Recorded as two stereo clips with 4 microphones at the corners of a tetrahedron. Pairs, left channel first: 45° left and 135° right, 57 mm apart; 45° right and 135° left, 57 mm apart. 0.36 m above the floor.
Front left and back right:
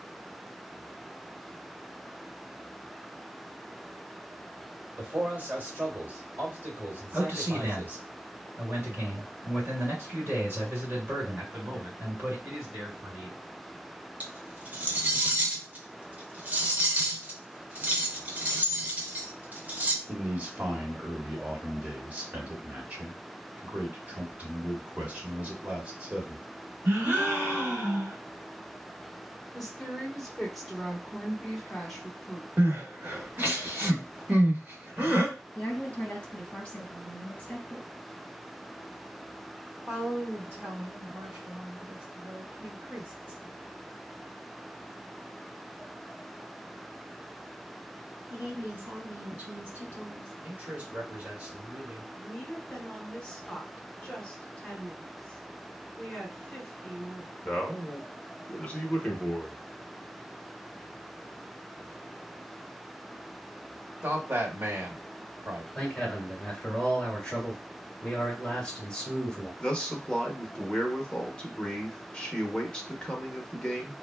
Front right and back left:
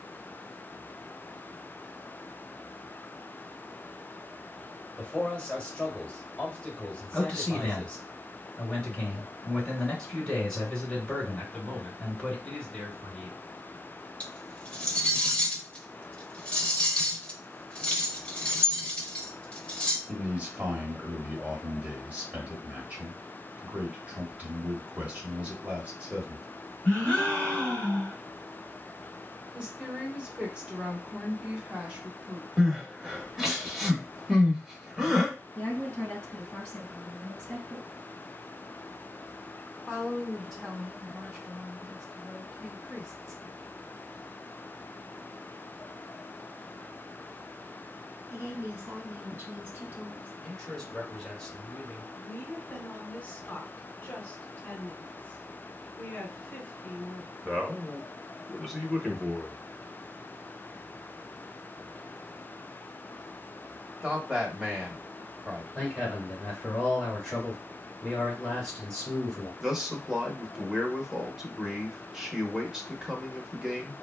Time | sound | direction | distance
5.0 | a man speaking | 105° right | 1.5 m
7.1 | a man speaking | 115° right | 1.8 m
11.4 | a man speaking | 100° right | 1.6 m
14.2 | cutlery clinking | 100° right | 0.6 m
20.1 | a man speaking | 175° right | 1.1 m
26.9 | a gasp | 100° right | 1.8 m
29.5 | a woman speaking | 125° left | 1.0 m
32.6 | crying | 150° right | 0.9 m
35.5 | a woman speaking | 10° left | 1.1 m
39.9 | a woman speaking | 140° right | 1.1 m
48.3 | a woman speaking | 160° left | 1.4 m
50.4 | a man speaking | 125° right | 1.4 m
52.1 | a woman speaking | 10° right | 1.3 m
57.4 | a man speaking | 40° left | 0.8 m
64.0 | a man speaking | 155° right | 1.2 m
65.8 | a man speaking | 10° left | 1.4 m
69.6 | a man speaking | 75° left | 0.8 m